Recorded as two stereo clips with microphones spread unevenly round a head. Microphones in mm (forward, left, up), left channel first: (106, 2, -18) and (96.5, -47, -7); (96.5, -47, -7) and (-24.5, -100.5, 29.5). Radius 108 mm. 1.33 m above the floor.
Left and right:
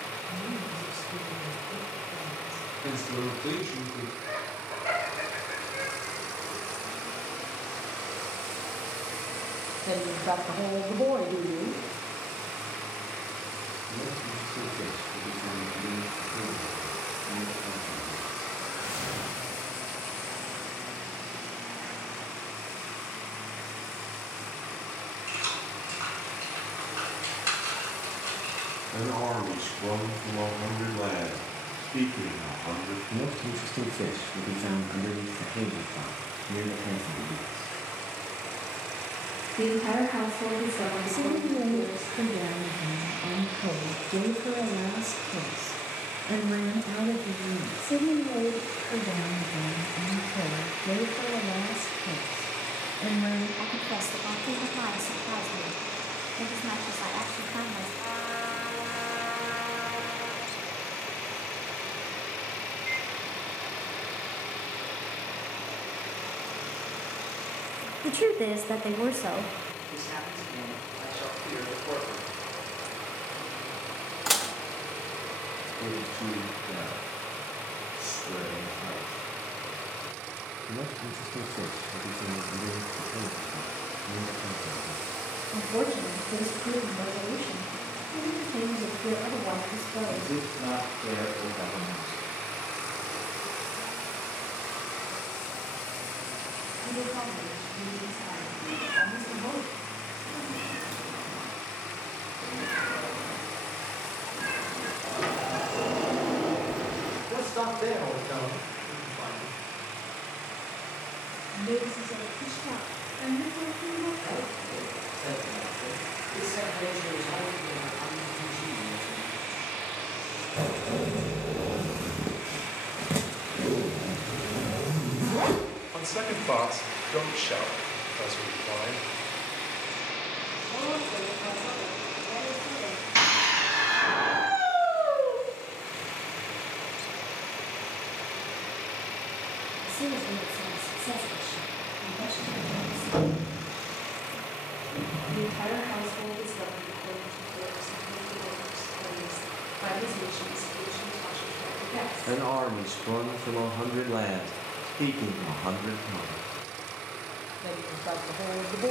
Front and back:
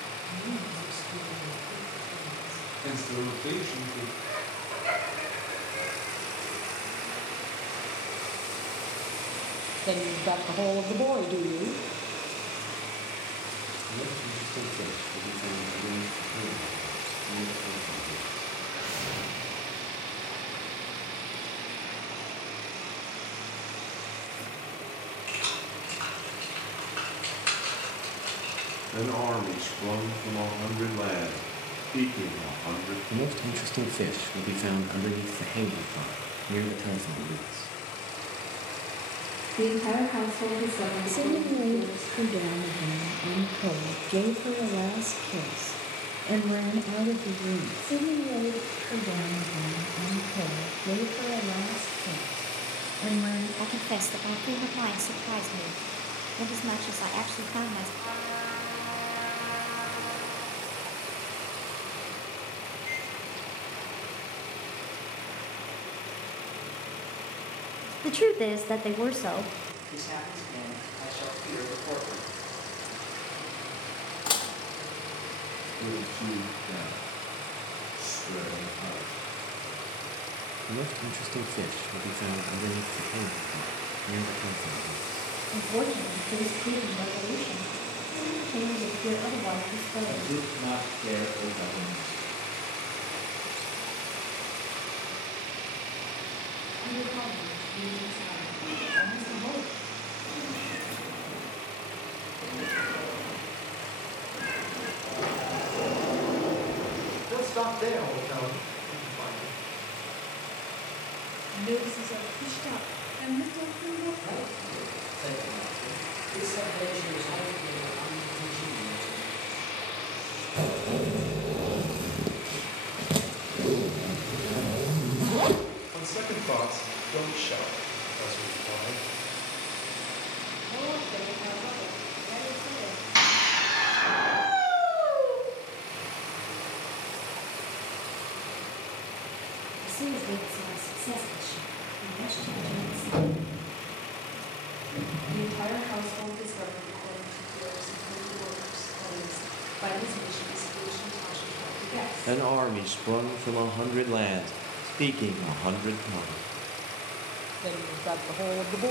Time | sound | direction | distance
0.3 | a woman speaking | 170° right | 1.0 m
2.8 | a man speaking | 90° right | 3 m
4.2 | laughter | 110° right | 3 m
9.9 | a woman speaking | 100° right | 1.0 m
13.9 | a man speaking | 125° right | 1.3 m
18.6 | a whoosh | 90° right | 3.5 m
25.3 | keys jangling | 85° right | 3 m
28.9 | a man speaking | 80° right | 2.5 m
33.1 | a man speaking | 135° right | 0.6 m
39.6 | a woman speaking | 50° right | 1.7 m
41.1 | a woman speaking | 105° right | 0.8 m
47.8 | a woman speaking | 90° left | 0.6 m
53.6 | a woman speaking | 120° right | 0.5 m
58.0 | a trumpet | 45° right | 2.5 m
62.9 | a microwave | 35° right | 1.9 m
68.0 | a woman speaking | 50° right | 0.8 m
69.9 | a man speaking | 110° right | 3.5 m
74.3 | dishes clattering | 30° right | 0.6 m
75.8 | a man speaking | 65° right | 2.0 m
80.7 | a man speaking | 130° right | 0.5 m
85.5 | a woman speaking | 55° right | 2.5 m
90.1 | a man speaking | 145° right | 1.3 m
96.8 | a woman speaking | 75° right | 3 m
98.6 | a cat meowing | 105° right | 1.6 m
105.0 | a sliding door | 45° right | 1.4 m
107.3 | a man speaking | 60° right | 2.5 m
111.5 | a woman speaking | 130° right | 1.1 m
114.2 | a man speaking | 110° right | 3.5 m
120.6 | a zipper | 125° right | 0.7 m
125.9 | a man speaking | 5° right | 1.5 m
130.7 | a woman speaking | 145° left | 0.9 m
133.2 | a scream | 95° right | 2.5 m
139.8 | a woman speaking | 120° right | 3 m
142.4 | a sliding door | 105° right | 3 m
145.3 | a woman speaking | 95° right | 3 m
152.3 | a man speaking | 120° right | 0.6 m
157.6 | a woman speaking | 90° right | 0.6 m